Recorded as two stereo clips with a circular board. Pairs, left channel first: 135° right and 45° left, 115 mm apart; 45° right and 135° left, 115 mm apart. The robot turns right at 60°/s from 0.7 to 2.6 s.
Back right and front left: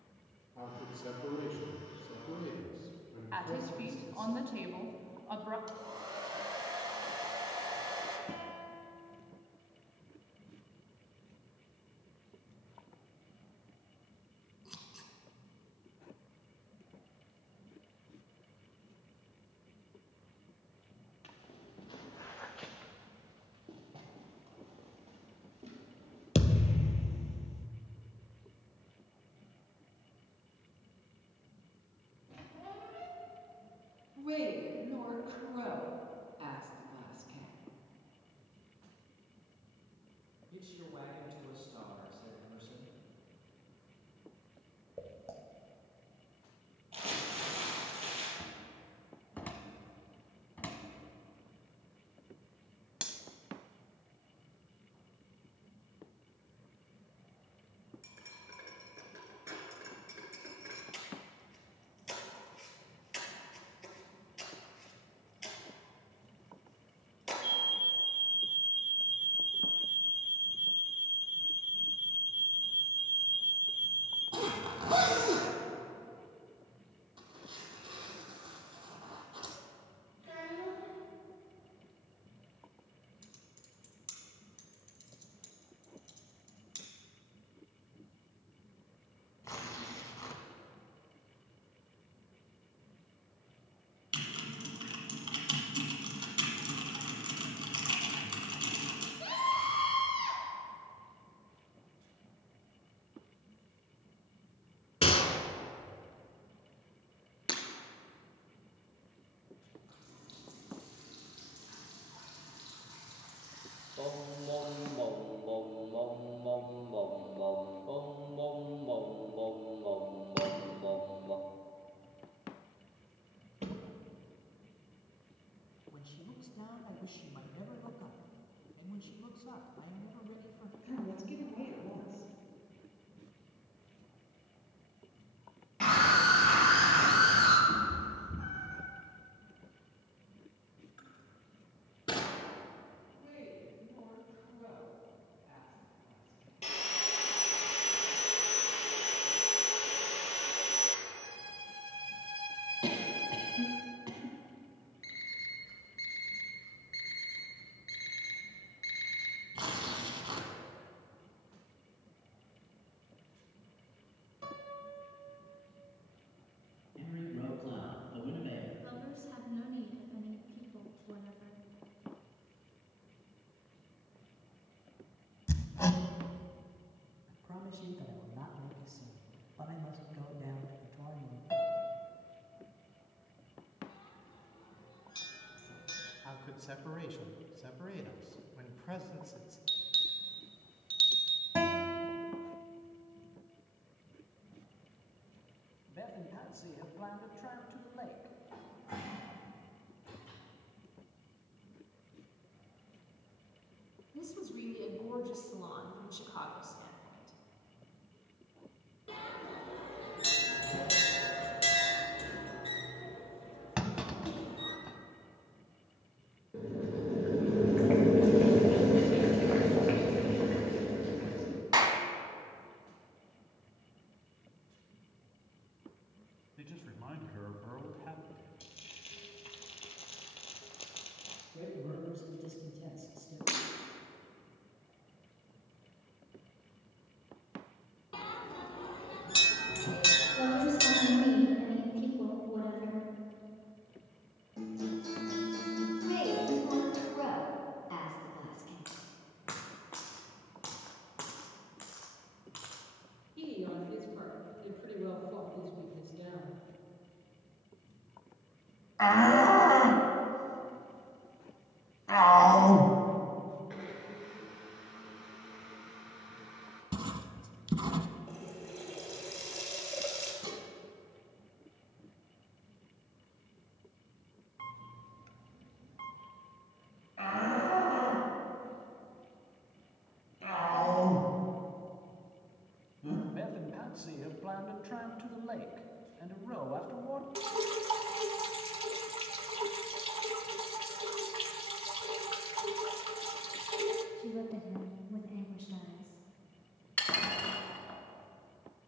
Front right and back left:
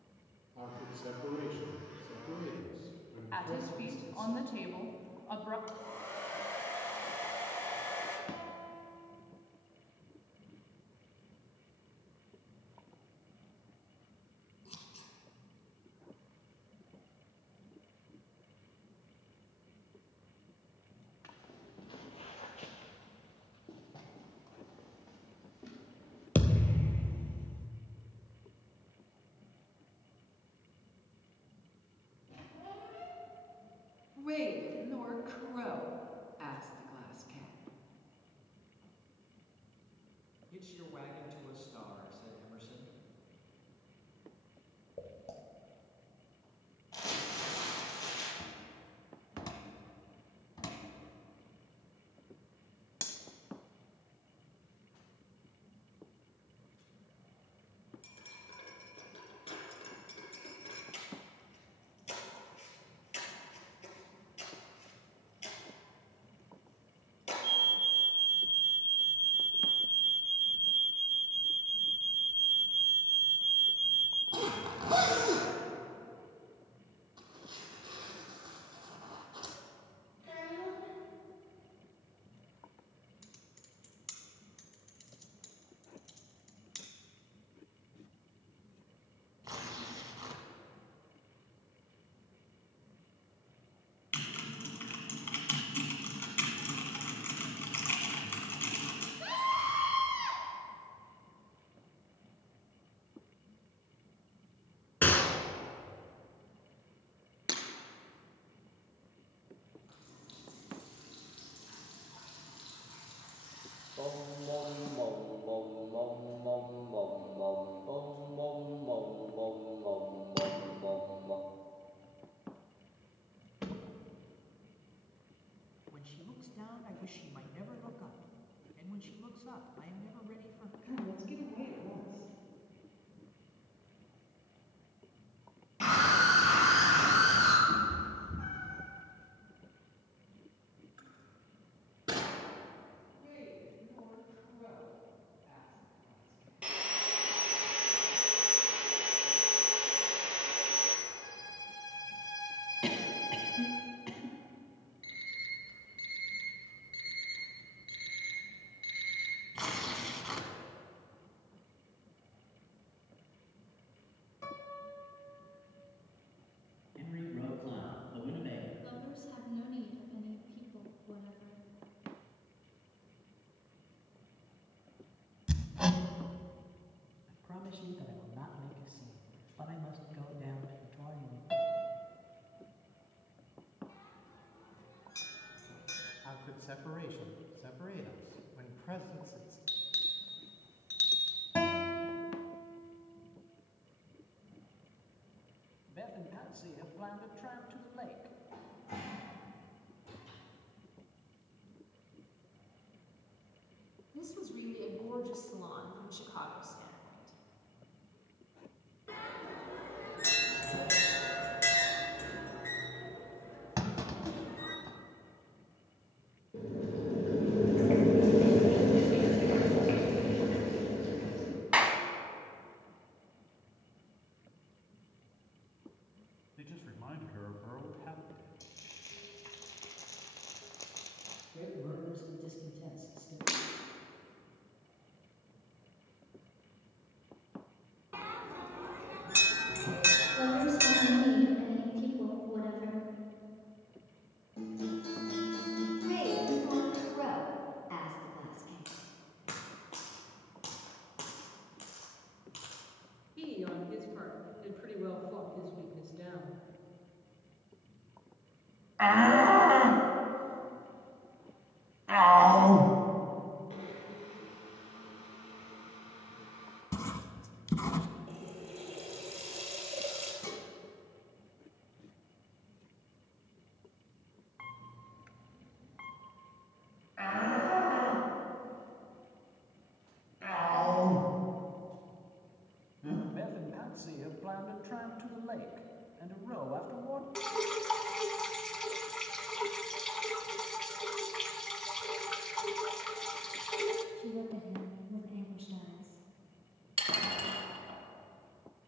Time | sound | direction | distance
0.6 | a man speaking | 160° left | 4 m
3.3 | a woman speaking | straight ahead | 1.2 m
5.7 | a hair dryer | 15° left | 1.5 m
8.3 | a guitar | 20° right | 2 m
14.7 | scissors | 40° right | 1.8 m
21.2 | footsteps | 110° right | 2 m
26.4 | a thud | 120° right | 0.6 m
32.3 | a squeak | 35° right | 5 m
34.2 | a woman speaking | 45° left | 2.5 m
40.5 | a man speaking | 40° left | 2 m
45.0 | footsteps | 25° right | 1.6 m
46.9 | crumpling | 15° left | 4 m
48.4 | a cupboard door | 70° right | 1.2 m
53.0 | cutlery clinking | 25° right | 0.8 m
58.0 | cutlery clinking | 20° right | 2 m
60.9 | breathing | 45° right | 2.5 m
67.4 | a fire alarm | 105° right | 5 m
74.3 | a zipper | 85° left | 1.7 m
80.2 | a child speaking | 25° left | 5 m
83.2 | typing on a keyboard | 40° left | 1.5 m
89.4 | tearing paper | 175° left | 1.4 m
94.1 | typing on a keyboard | 20° left | 1.5 m
99.2 | a scream | 150° right | 2.5 m
105.0 | a gunshot | 120° right | 0.9 m
107.5 | breaking glass | straight behind | 1.5 m
109.7 | a running tap | 5° right | 3.5 m
114.0 | singing | 75° left | 1.3 m
120.4 | breaking glass | 115° left | 1.0 m
123.6 | a thud | 50° left | 2 m
125.9 | a man speaking | 125° right | 1.3 m
130.8 | a woman speaking | 120° right | 4 m
135.8 | a scream | 55° right | 5.5 m
137.7 | a cat meowing | 125° right | 3 m
141.0 | crushing | straight behind | 2.5 m
143.1 | a woman speaking | 25° left | 5.5 m
146.6 | sawing | 145° right | 1.4 m
151.1 | a violin | 10° left | 1.1 m
152.8 | a cough | 40° left | 1.2 m
155.0 | an alarm clock | 165° left | 1.7 m
159.6 | tearing paper | 40° left | 1.3 m
164.4 | a piano | 15° left | 0.7 m
167.0 | a man speaking | 115° right | 4.5 m
168.8 | a woman speaking | 20° right | 2 m
175.5 | hammering | 155° right | 0.6 m
177.3 | a man speaking | 70° left | 1.2 m
181.5 | a piano | 125° right | 1.4 m
183.9 | a bell | 100° right | 1.2 m
186.2 | a man speaking | 40° right | 0.9 m
189.7 | a bell | 160° right | 0.9 m
191.6 | a guitar | 5° left | 1.1 m
195.9 | a man speaking | 110° right | 1.1 m
198.5 | a cupboard door | 65° right | 4.5 m
204.1 | a woman speaking | 90° right | 1.8 m
209.1 | a bell | 115° right | 1.6 m
213.8 | a clunk | 120° left | 0.8 m
216.5 | boiling | 35° right | 3.5 m
221.7 | a clap | 65° left | 0.9 m
226.6 | a man speaking | 10° right | 1.1 m
228.6 | frying | 105° right | 1.0 m
231.5 | a man speaking | 30° left | 4.5 m
233.5 | breaking glass | 135° right | 3 m
238.1 | a bell | 160° right | 0.7 m
240.4 | a woman speaking | 110° right | 5 m
244.6 | a guitar | 10° right | 4 m
246.0 | a woman speaking | 100° right | 2 m
248.8 | a dropped coin | 65° right | 2.5 m
253.4 | a woman speaking | 50° left | 2.5 m
259.0 | a shout | 165° right | 1.3 m
263.7 | a blender | 40° right | 1.8 m
266.9 | writing | 10° left | 0.6 m
268.3 | a running tap | 150° left | 3 m
270.4 | dishes clattering | 5° left | 1.2 m
274.6 | a camera shutter | 55° left | 0.5 m
277.2 | a shout | 120° right | 4 m
283.3 | a man speaking | 105° left | 1.0 m
287.4 | dripping | 40° left | 0.6 m
294.1 | a woman speaking | 145° left | 2.0 m
297.0 | dishes clattering | 150° left | 2.0 m